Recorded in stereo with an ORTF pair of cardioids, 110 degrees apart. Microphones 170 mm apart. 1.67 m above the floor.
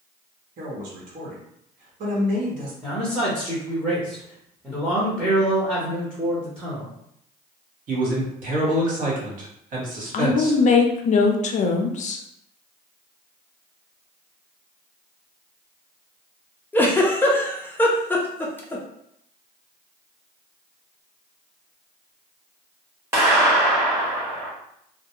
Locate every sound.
0.6 s a man speaking: 50° right, 1.1 m
2.8 s a man speaking: 10° right, 0.9 m
7.9 s a man speaking: 55° right, 1.3 m
10.1 s a woman speaking: 45° left, 0.5 m
16.7 s a giggle: 10° left, 0.5 m
23.1 s a clap: 15° right, 1.1 m